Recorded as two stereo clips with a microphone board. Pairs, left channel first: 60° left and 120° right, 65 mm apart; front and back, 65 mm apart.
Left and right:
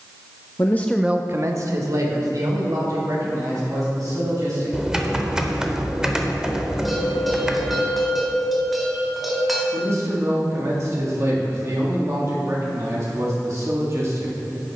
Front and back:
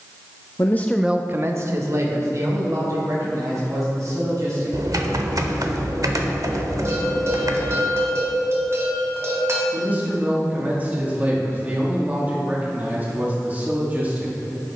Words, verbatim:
When Mister Milk commenced his labors, the only logic recognized was the syllogistic When Mister Milk commenced his labors, the only logic recognized was the syllogistic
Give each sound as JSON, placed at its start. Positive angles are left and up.
{"t": 0.6, "sound": "a man speaking", "azimuth_deg": 30, "distance_m": 0.7}
{"t": 4.7, "sound": "typing on a keyboard", "azimuth_deg": 160, "distance_m": 0.8}
{"t": 6.8, "sound": "a bell", "azimuth_deg": 150, "distance_m": 1.8}
{"t": 9.7, "sound": "a man speaking", "azimuth_deg": -125, "distance_m": 1.6}